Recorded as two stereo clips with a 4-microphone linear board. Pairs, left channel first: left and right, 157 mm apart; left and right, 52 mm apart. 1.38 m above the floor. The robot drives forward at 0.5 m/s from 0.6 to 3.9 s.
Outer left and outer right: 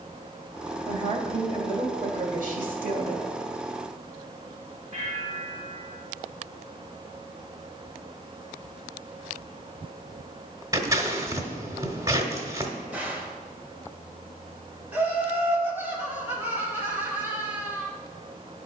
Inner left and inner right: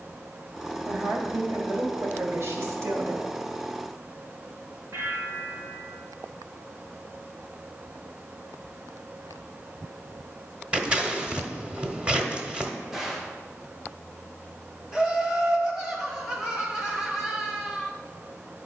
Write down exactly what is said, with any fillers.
Her heart beat a little quicker as she stilled it.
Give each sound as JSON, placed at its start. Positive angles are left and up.
{"t": 0.8, "sound": "a woman speaking", "side_deg": -45, "distance_m": 2.5}
{"t": 4.9, "sound": "a bell", "side_deg": -60, "distance_m": 3.0}
{"t": 10.7, "sound": "scissors", "side_deg": -20, "distance_m": 1.1}
{"t": 12.9, "sound": "a gunshot", "side_deg": -10, "distance_m": 1.4}
{"t": 14.9, "sound": "laughter", "side_deg": -10, "distance_m": 2.5}